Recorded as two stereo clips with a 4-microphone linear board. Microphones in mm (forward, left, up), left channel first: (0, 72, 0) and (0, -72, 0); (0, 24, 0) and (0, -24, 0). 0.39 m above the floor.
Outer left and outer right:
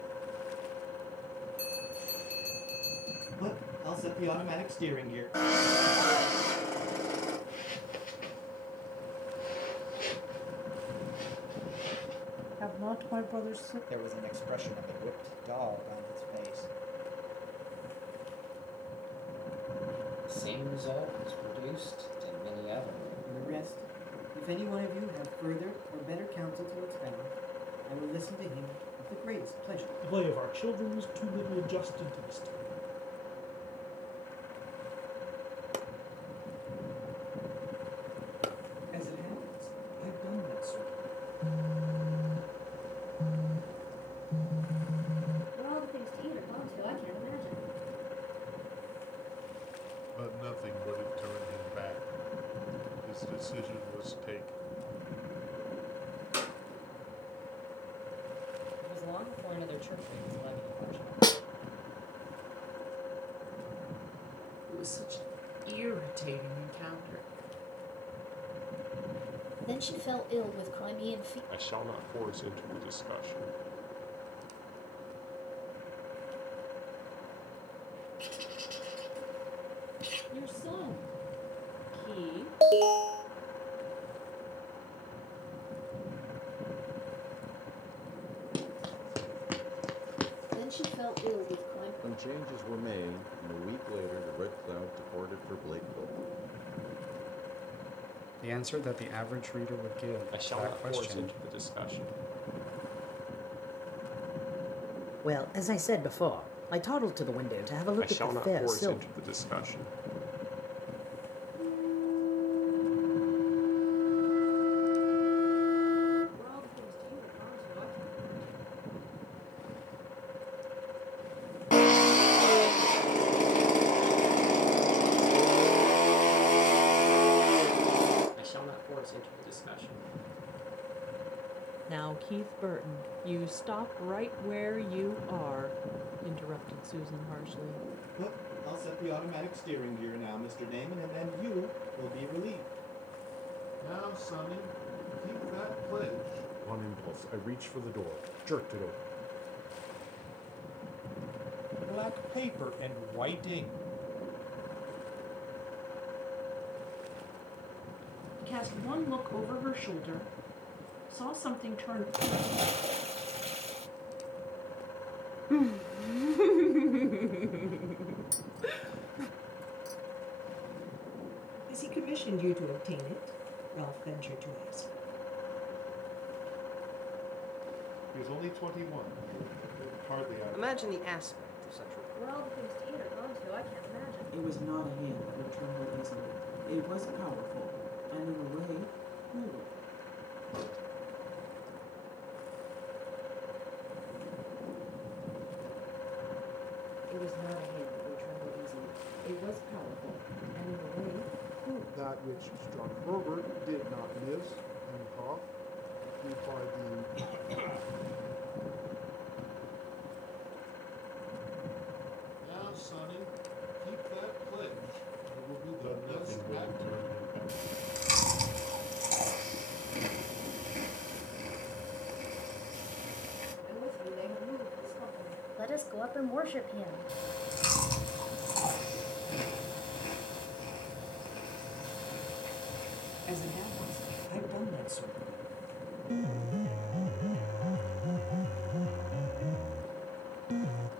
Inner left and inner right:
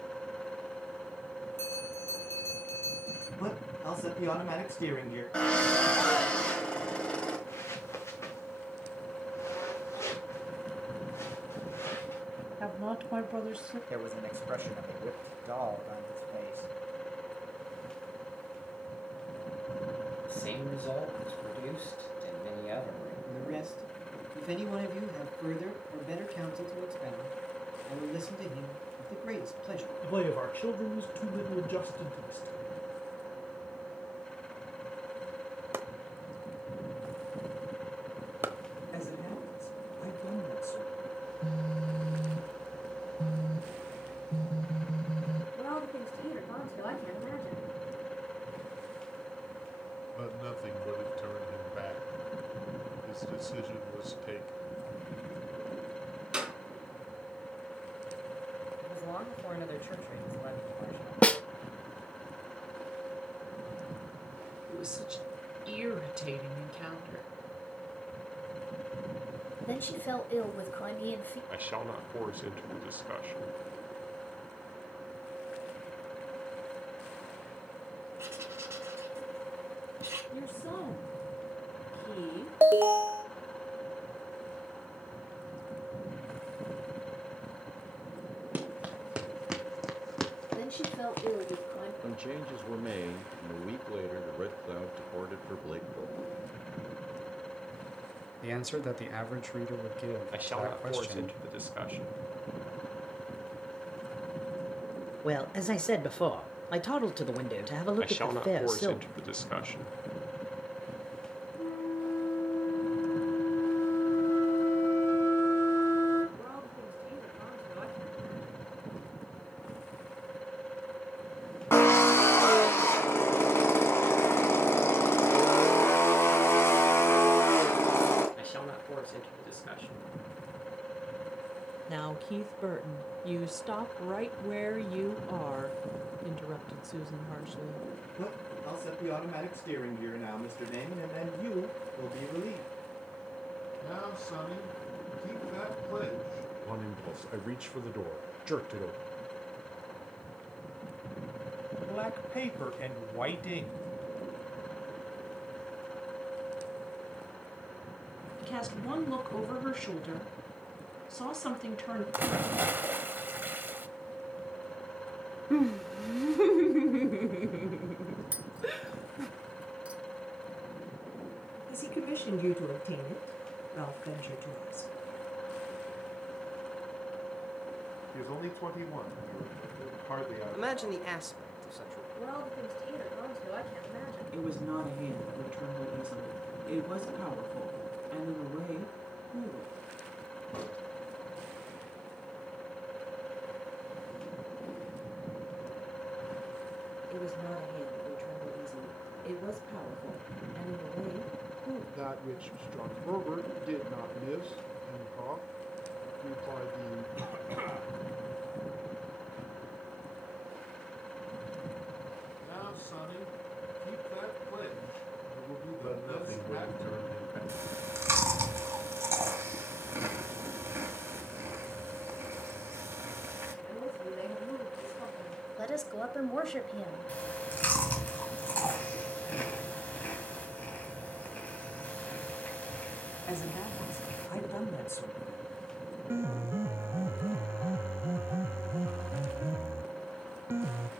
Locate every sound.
1.6 s a bell: 65° left (ahead or behind), 3 m
3.4 s a man speaking: 60° left (ahead or behind), 4 m
5.3 s a drill: 20° left (ahead or behind), 6 m
7.5 s footsteps: 60° left (ahead or behind), 3.5 m
12.6 s a woman speaking: 20° right (ahead or behind), 1.9 m
13.9 s a man speaking: 55° right (ahead or behind), 1.9 m
20.3 s a man speaking: 35° left (ahead or behind), 6 m
23.3 s a man speaking: 15° right (ahead or behind), 3.5 m
30.0 s a man speaking: 45° left (ahead or behind), 1.5 m
35.7 s chopping: 55° right (ahead or behind), 1.1 m
38.9 s a man speaking: 80° left, 4 m
41.2 s a phone buzzing: 15° left (ahead or behind), 5 m
45.5 s a woman speaking: 55° left (ahead or behind), 4.5 m
50.1 s a man speaking: centre (ahead or behind), 1.9 m
56.3 s a clap: 15° right (ahead or behind), 3.5 m
58.8 s a man speaking: 50° left (ahead or behind), 2.0 m
61.2 s a snare drum: 30° left (ahead or behind), 0.7 m
64.7 s a woman speaking: 15° right (ahead or behind), 4 m
69.7 s a woman speaking: 45° left (ahead or behind), 2.5 m
71.5 s a man speaking: 35° right (ahead or behind), 1.0 m
78.2 s writing: 70° right (ahead or behind), 2 m
80.3 s a woman speaking: 55° left (ahead or behind), 6 m
82.6 s an alarm: 50° right (ahead or behind), 1.5 m
88.5 s running footsteps: 35° right (ahead or behind), 2 m; by 91.5 s 50° left (ahead or behind), 1.7 m
90.5 s a woman speaking: 30° left (ahead or behind), 7 m
92.0 s a man speaking: 25° right (ahead or behind), 0.8 m
98.4 s a man speaking: centre (ahead or behind), 1.7 m
100.3 s a man speaking: 35° right (ahead or behind), 1.2 m
105.2 s a man speaking: 20° left (ahead or behind), 0.8 m
108.0 s a man speaking: 20° left (ahead or behind), 0.9 m
111.6 s a flute: 85° left, 2 m
116.3 s a woman speaking: 35° right (ahead or behind), 3.5 m
121.7 s a drill: 65° left (ahead or behind), 3 m
128.4 s a man speaking: 30° left (ahead or behind), 4 m
131.9 s a woman speaking: 5° right (ahead or behind), 0.8 m
138.2 s a man speaking: 50° left (ahead or behind), 5.5 m
143.8 s a man speaking: 20° left (ahead or behind), 3.5 m
146.7 s a man speaking: 20° right (ahead or behind), 1.1 m
151.9 s a man speaking: 35° left (ahead or behind), 1.6 m
158.4 s a woman speaking: 10° left (ahead or behind), 3.5 m
162.1 s a splash: 45° right (ahead or behind), 0.7 m
165.5 s laughter: centre (ahead or behind), 0.9 m
168.3 s tapping: 25° right (ahead or behind), 1.2 m
171.7 s a woman speaking: 55° left (ahead or behind), 4 m
178.1 s a man speaking: 60° left (ahead or behind), 3 m
180.5 s a man speaking: 5° right (ahead or behind), 1.0 m
182.2 s a woman speaking: 5° left (ahead or behind), 5.5 m
184.3 s a woman speaking: 25° right (ahead or behind), 4.5 m
190.5 s a crack: 30° left (ahead or behind), 6.5 m
197.1 s a woman speaking: 10° left (ahead or behind), 6.5 m
201.9 s a man speaking: 25° right (ahead or behind), 1.2 m
207.2 s a cough: 50° right (ahead or behind), 3.5 m
212.4 s a man speaking: 50° left (ahead or behind), 3.5 m
215.8 s a man speaking: 65° left (ahead or behind), 4.5 m
217.5 s chewing: 65° right (ahead or behind), 2 m
223.7 s a woman speaking: 40° left (ahead or behind), 3.5 m
225.6 s a woman speaking: 10° left (ahead or behind), 2 m
227.1 s chewing: 35° left (ahead or behind), 2.5 m
233.3 s a man speaking: 65° left (ahead or behind), 2.5 m
236.1 s a piano: 55° right (ahead or behind), 0.5 m